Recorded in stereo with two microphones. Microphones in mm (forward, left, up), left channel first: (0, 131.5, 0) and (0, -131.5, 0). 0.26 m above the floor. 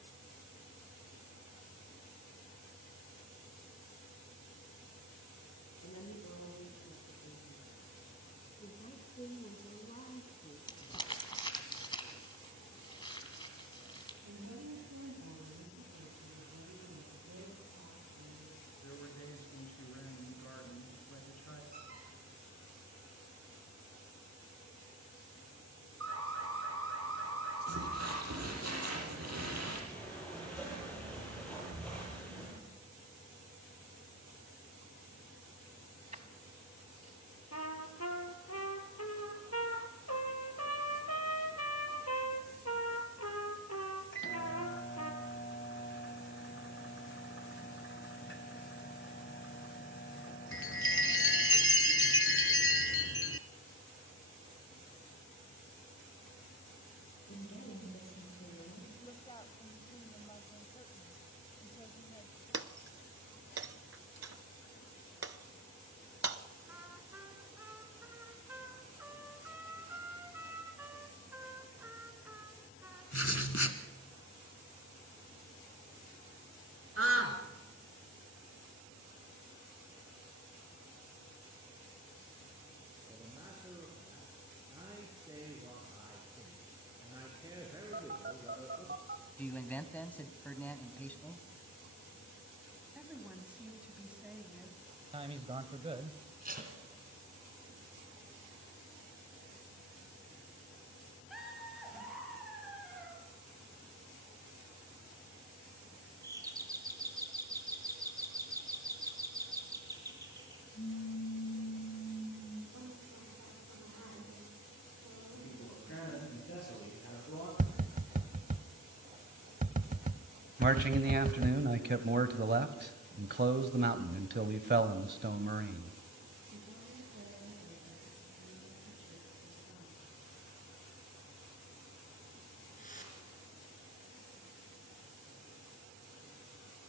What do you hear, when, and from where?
5.8 s a woman speaking: 70° left (ahead or behind), 5.5 m; by 7.8 s 45° left (ahead or behind), 6 m
8.6 s a woman speaking: 25° left (ahead or behind), 2.5 m
10.7 s crumpling: 20° left (ahead or behind), 2.5 m
14.2 s a woman speaking: 80° right, 7.5 m
18.8 s a man speaking: 70° left (ahead or behind), 4 m
21.7 s a squeak: 25° left (ahead or behind), 8 m
26.0 s an alarm: 70° right (ahead or behind), 4.5 m
27.7 s crumpling: 75° right (ahead or behind), 7.5 m
29.9 s breathing: 5° left (ahead or behind), 7 m
36.1 s keys jangling: 30° right (ahead or behind), 1.2 m
37.5 s a trumpet: 70° left (ahead or behind), 1.7 m
44.1 s a microwave: 45° left (ahead or behind), 1.3 m
50.5 s a chime: 60° left (ahead or behind), 0.7 m
57.3 s a woman speaking: 50° left (ahead or behind), 7 m
58.9 s a woman speaking: 20° left (ahead or behind), 1.0 m
62.5 s breaking glass: 60° right (ahead or behind), 0.7 m
66.7 s a trumpet: 10° right (ahead or behind), 2.5 m
73.1 s writing: 70° left (ahead or behind), 1.3 m
77.0 s a scream: 55° right (ahead or behind), 3.5 m
83.1 s a man speaking: 15° right (ahead or behind), 3 m
87.9 s a phone buzzing: 40° right (ahead or behind), 1.4 m
89.4 s a man speaking: 5° left (ahead or behind), 1.3 m
93.0 s a woman speaking: 5° right (ahead or behind), 1.9 m
95.1 s a man speaking: 20° right (ahead or behind), 0.9 m
96.5 s tape being pulled: 35° right (ahead or behind), 2.5 m
101.3 s laughter: centre (ahead or behind), 5.5 m
106.2 s a doorbell: 15° right (ahead or behind), 3 m
110.8 s a pop: 40° left (ahead or behind), 5.5 m
112.7 s a woman speaking: 80° right, 8 m
115.3 s a man speaking: 55° left (ahead or behind), 6.5 m
117.6 s tapping: 30° right (ahead or behind), 0.5 m
120.6 s a man speaking: 40° right (ahead or behind), 1.1 m
126.5 s a woman speaking: 55° right (ahead or behind), 7.5 m
132.8 s a whoosh: 30° left (ahead or behind), 4.5 m